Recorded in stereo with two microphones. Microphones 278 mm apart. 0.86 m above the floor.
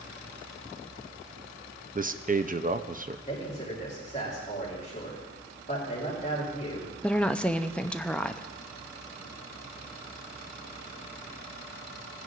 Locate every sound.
1.9 s a man speaking: 30° right (ahead or behind), 0.5 m
3.3 s a man speaking: 25° left (ahead or behind), 3 m
7.0 s a woman speaking: 5° left (ahead or behind), 0.5 m